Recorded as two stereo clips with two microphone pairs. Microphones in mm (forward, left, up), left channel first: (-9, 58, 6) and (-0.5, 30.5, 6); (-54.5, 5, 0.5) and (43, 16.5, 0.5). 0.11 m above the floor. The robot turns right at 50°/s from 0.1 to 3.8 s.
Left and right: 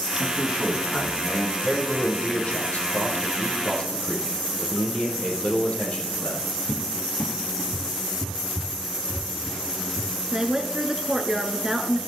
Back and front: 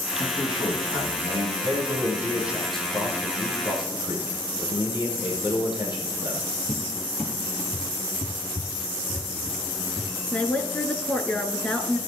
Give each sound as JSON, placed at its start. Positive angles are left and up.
{"t": 0.2, "sound": "a man speaking", "azimuth_deg": -35, "distance_m": 5.5}
{"t": 1.6, "sound": "a man speaking", "azimuth_deg": 45, "distance_m": 3.5}
{"t": 6.7, "sound": "a cupboard door", "azimuth_deg": 95, "distance_m": 1.8}
{"t": 10.3, "sound": "a woman speaking", "azimuth_deg": -120, "distance_m": 1.1}